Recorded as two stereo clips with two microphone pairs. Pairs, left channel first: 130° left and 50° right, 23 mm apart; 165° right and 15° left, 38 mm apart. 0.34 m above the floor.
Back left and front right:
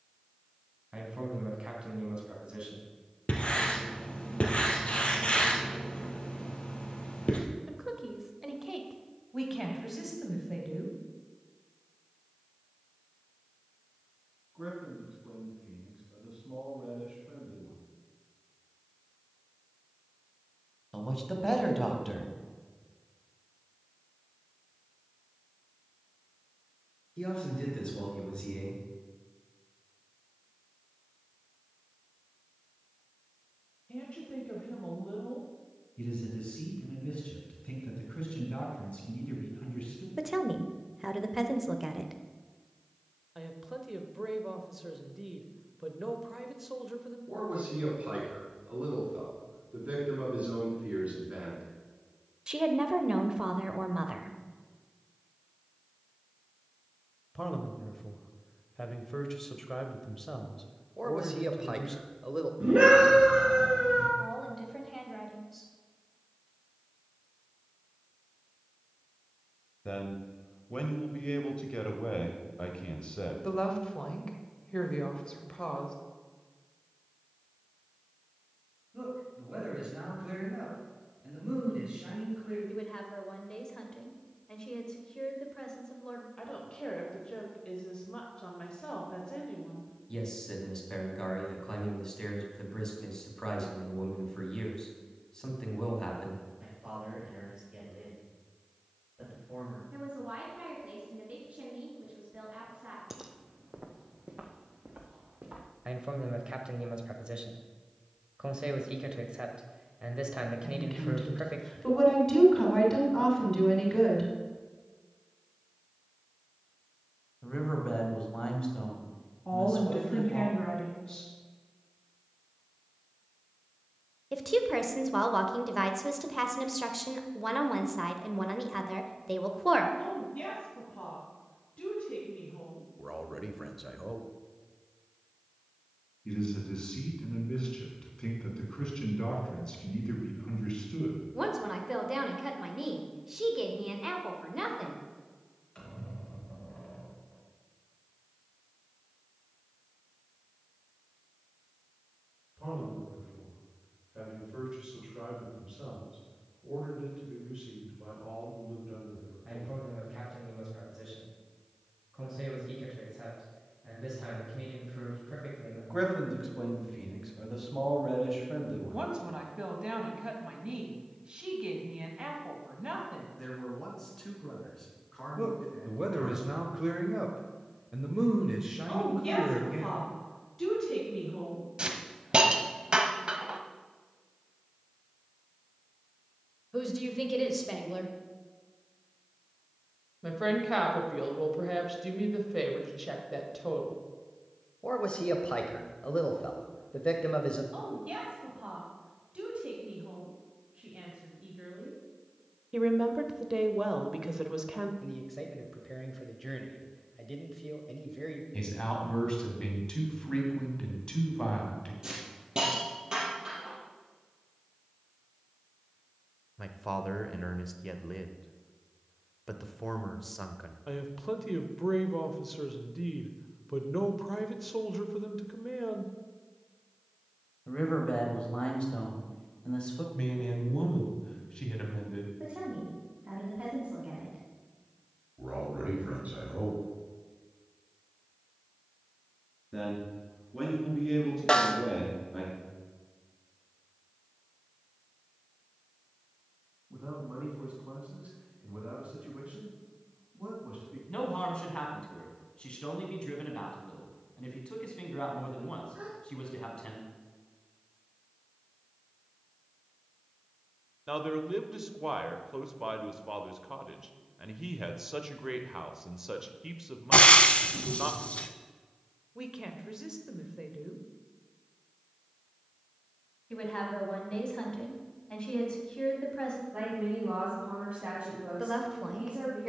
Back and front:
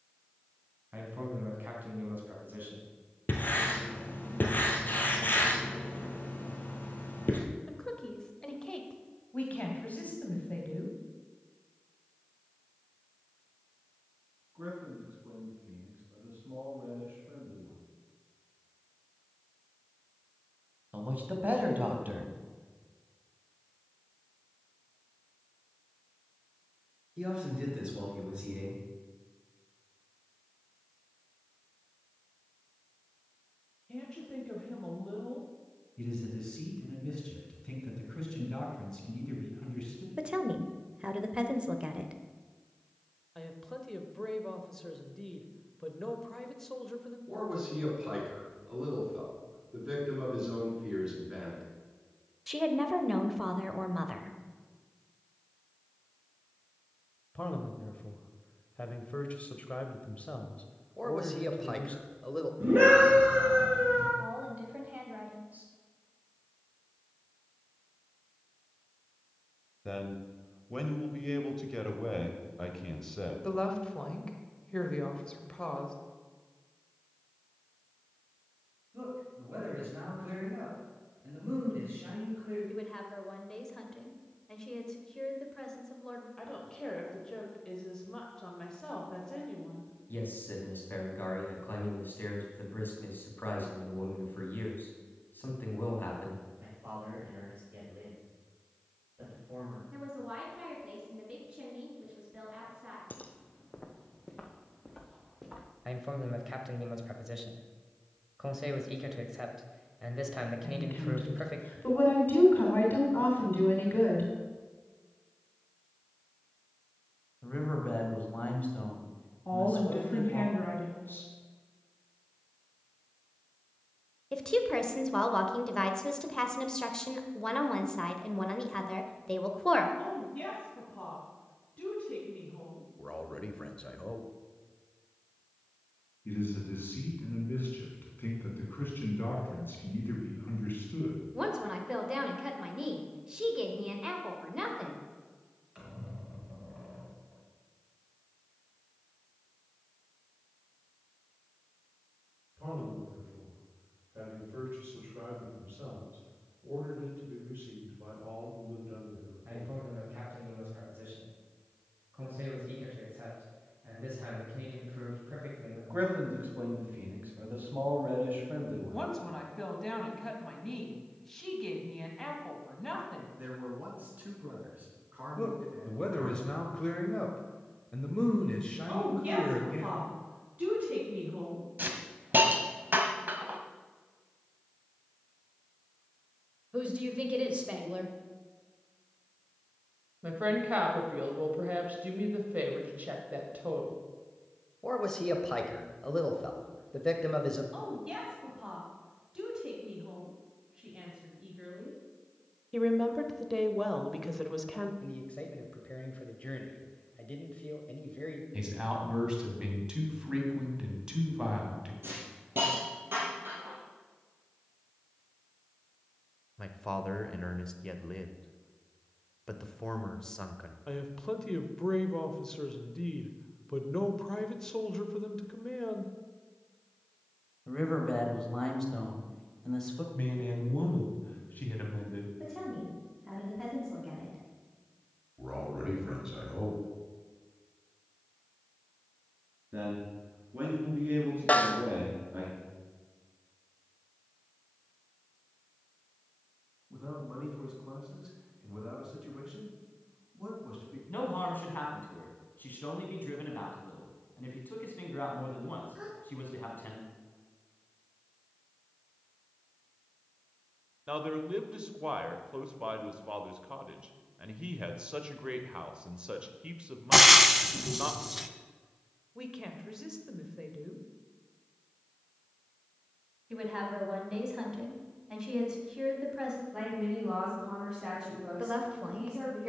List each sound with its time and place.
0.9 s a man speaking: 5° right, 2.5 m
3.3 s writing: 165° left, 1.8 m
7.7 s a woman speaking: 110° right, 1.3 m
9.3 s a woman speaking: 130° right, 2.5 m
14.6 s a man speaking: 15° left, 3 m
20.9 s a man speaking: 50° left, 1.8 m
27.2 s a man speaking: 80° left, 4 m
33.9 s a woman speaking: 130° left, 1.7 m
36.0 s a man speaking: 130° left, 3.5 m
40.1 s a woman speaking: 15° left, 0.9 m
43.4 s a man speaking: 105° right, 1.1 m
47.3 s a man speaking: 50° right, 4.5 m
52.5 s a woman speaking: 70° right, 1.0 m
57.4 s a man speaking: 155° right, 1.2 m
61.0 s a man speaking: 90° right, 1.2 m
62.6 s a scream: 10° right, 5 m
64.2 s a woman speaking: 45° left, 2 m
69.8 s a man speaking: 125° left, 1.4 m
73.4 s a woman speaking: 150° left, 1.4 m
78.9 s a man speaking: 10° left, 6 m
82.7 s a woman speaking: 145° left, 1.6 m
86.4 s a woman speaking: 145° left, 1.7 m
90.1 s a man speaking: 165° right, 2.5 m
96.6 s a man speaking: 15° left, 5.5 m
99.9 s a woman speaking: 40° right, 4.5 m
103.1 s footsteps: 125° right, 0.9 m; by 105.7 s 65° right, 3 m
105.8 s a man speaking: 65° right, 1.2 m
110.6 s a woman speaking: 155° right, 3 m
117.4 s a man speaking: 170° left, 2 m
119.5 s a woman speaking: 175° left, 3 m
124.3 s a woman speaking: 135° right, 1.0 m
130.0 s a woman speaking: 140° left, 2 m
133.0 s a man speaking: 135° right, 1.1 m
136.2 s a man speaking: 175° right, 3 m
141.3 s a woman speaking: 15° right, 1.4 m
145.8 s a squeak: 80° left, 4.5 m
152.6 s a man speaking: 15° left, 5.5 m
159.4 s a man speaking: 25° left, 3.5 m
165.9 s a man speaking: 30° left, 2.5 m
168.9 s a woman speaking: 85° right, 2 m
173.4 s a man speaking: 60° left, 3.5 m
175.4 s a man speaking: 105° right, 1.2 m
178.9 s a woman speaking: 60° left, 3.5 m
181.8 s a hiss: 5° right, 1.1 m
186.7 s a woman speaking: 40° left, 1.6 m
190.2 s a woman speaking: 40° left, 1.6 m
194.8 s a man speaking: 130° left, 1.1 m
197.7 s a woman speaking: 50° right, 2 m
202.7 s a woman speaking: 80° right, 1.1 m
205.0 s a man speaking: 140° right, 1.4 m
208.5 s a man speaking: 85° left, 2.5 m
212.0 s a hiss: 15° left, 4 m
216.6 s a man speaking: 150° right, 0.9 m
220.9 s a man speaking: 140° right, 0.8 m
227.7 s a man speaking: 125° left, 1.6 m
230.1 s a man speaking: 175° left, 2.5 m
232.4 s a woman speaking: 70° right, 3 m
235.4 s a man speaking: 55° right, 5 m
239.7 s a man speaking: 50° left, 4 m
241.5 s a snare drum: 170° left, 0.6 m
246.9 s a man speaking: 55° right, 3.5 m
251.1 s a man speaking: 175° left, 2.5 m
255.9 s a gasp: 50° right, 1.7 m
261.1 s a man speaking: 10° right, 0.9 m
267.1 s frying: 105° left, 0.7 m
269.4 s a woman speaking: 45° right, 1.2 m
273.5 s a woman speaking: 90° left, 2.5 m
276.7 s a woman speaking: 50° right, 2 m
278.6 s a woman speaking: 15° left, 1.6 m